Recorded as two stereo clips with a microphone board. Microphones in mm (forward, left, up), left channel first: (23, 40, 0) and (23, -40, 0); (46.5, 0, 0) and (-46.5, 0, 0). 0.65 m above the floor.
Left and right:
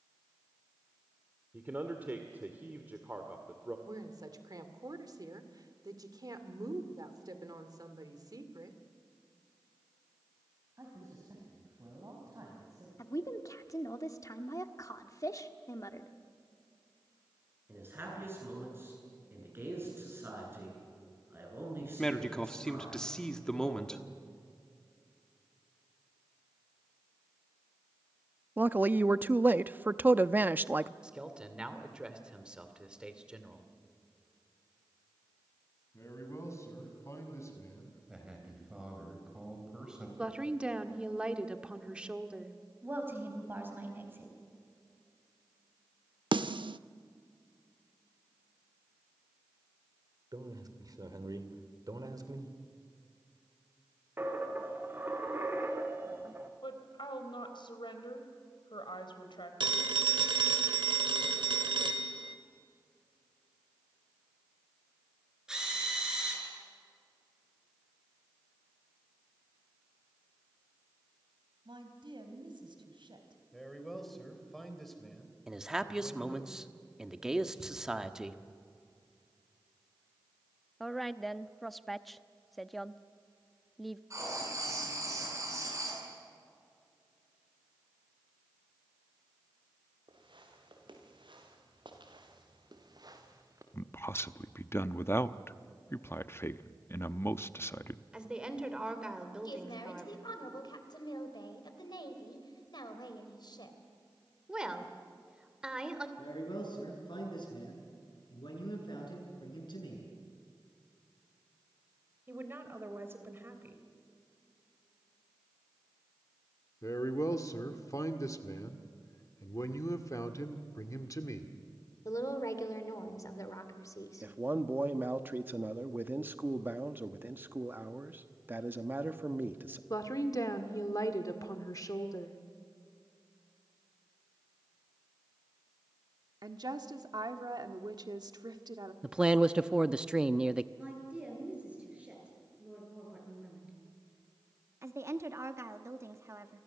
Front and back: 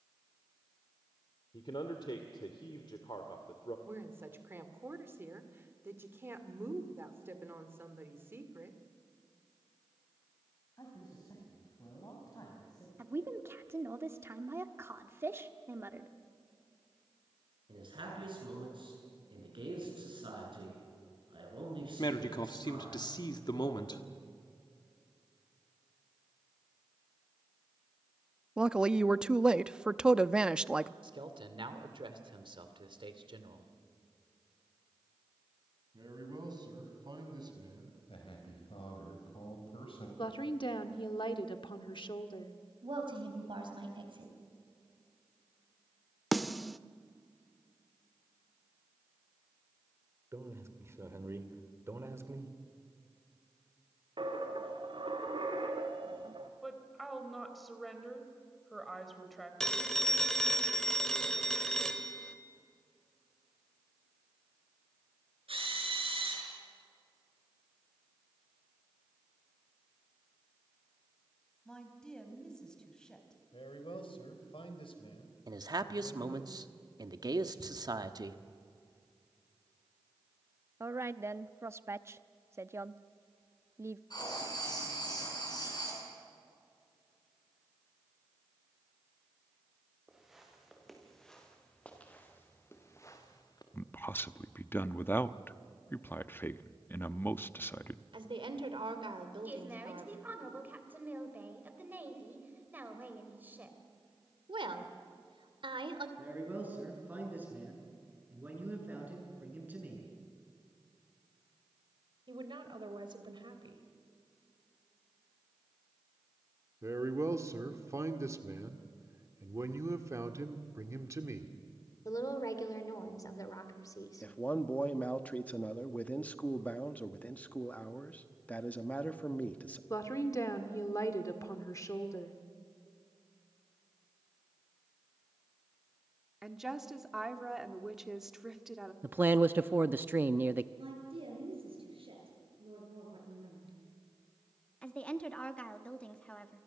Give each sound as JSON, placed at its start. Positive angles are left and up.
{"t": 1.5, "sound": "a man speaking", "azimuth_deg": -25, "distance_m": 1.9}
{"t": 3.9, "sound": "a woman speaking", "azimuth_deg": -120, "distance_m": 2.5}
{"t": 10.8, "sound": "a man speaking", "azimuth_deg": -45, "distance_m": 5.0}
{"t": 13.0, "sound": "a woman speaking", "azimuth_deg": 125, "distance_m": 1.5}
{"t": 17.7, "sound": "a man speaking", "azimuth_deg": -150, "distance_m": 9.5}
{"t": 22.0, "sound": "a man speaking", "azimuth_deg": 10, "distance_m": 1.5}
{"t": 28.6, "sound": "a woman speaking", "azimuth_deg": -115, "distance_m": 0.5}
{"t": 31.0, "sound": "a man speaking", "azimuth_deg": -170, "distance_m": 2.5}
{"t": 35.9, "sound": "a man speaking", "azimuth_deg": 140, "distance_m": 6.0}
{"t": 38.1, "sound": "a man speaking", "azimuth_deg": -10, "distance_m": 4.5}
{"t": 40.2, "sound": "a woman speaking", "azimuth_deg": -15, "distance_m": 1.4}
{"t": 42.8, "sound": "a woman speaking", "azimuth_deg": -155, "distance_m": 4.0}
{"t": 46.3, "sound": "a snare drum", "azimuth_deg": -90, "distance_m": 0.6}
{"t": 50.3, "sound": "a man speaking", "azimuth_deg": -120, "distance_m": 2.5}
{"t": 54.2, "sound": "a dropped coin", "azimuth_deg": -155, "distance_m": 3.0}
{"t": 56.6, "sound": "a woman speaking", "azimuth_deg": 90, "distance_m": 3.5}
{"t": 59.6, "sound": "a phone ringing", "azimuth_deg": -85, "distance_m": 1.6}
{"t": 65.5, "sound": "a drill", "azimuth_deg": -170, "distance_m": 7.5}
{"t": 71.7, "sound": "a woman speaking", "azimuth_deg": -80, "distance_m": 3.5}
{"t": 73.5, "sound": "a man speaking", "azimuth_deg": 0, "distance_m": 3.5}
{"t": 75.5, "sound": "a man speaking", "azimuth_deg": -170, "distance_m": 1.3}
{"t": 77.6, "sound": "ticking", "azimuth_deg": -10, "distance_m": 7.5}
{"t": 80.8, "sound": "a woman speaking", "azimuth_deg": 180, "distance_m": 0.7}
{"t": 84.1, "sound": "writing", "azimuth_deg": -40, "distance_m": 9.0}
{"t": 90.1, "sound": "footsteps", "azimuth_deg": -95, "distance_m": 6.0}
{"t": 93.7, "sound": "a man speaking", "azimuth_deg": 55, "distance_m": 0.8}
{"t": 98.1, "sound": "a woman speaking", "azimuth_deg": -170, "distance_m": 2.5}
{"t": 99.5, "sound": "a woman speaking", "azimuth_deg": 110, "distance_m": 3.5}
{"t": 104.5, "sound": "a woman speaking", "azimuth_deg": -170, "distance_m": 2.5}
{"t": 106.2, "sound": "a man speaking", "azimuth_deg": 110, "distance_m": 8.0}
{"t": 112.3, "sound": "a woman speaking", "azimuth_deg": -150, "distance_m": 3.0}
{"t": 116.8, "sound": "a man speaking", "azimuth_deg": 130, "distance_m": 1.8}
{"t": 122.0, "sound": "a woman speaking", "azimuth_deg": 45, "distance_m": 2.5}
{"t": 124.2, "sound": "a man speaking", "azimuth_deg": -60, "distance_m": 1.1}
{"t": 129.9, "sound": "a woman speaking", "azimuth_deg": 50, "distance_m": 1.5}
{"t": 136.4, "sound": "a woman speaking", "azimuth_deg": -95, "distance_m": 1.5}
{"t": 139.0, "sound": "a man speaking", "azimuth_deg": -150, "distance_m": 0.6}
{"t": 140.8, "sound": "a woman speaking", "azimuth_deg": -165, "distance_m": 9.0}
{"t": 144.8, "sound": "a woman speaking", "azimuth_deg": -70, "distance_m": 1.3}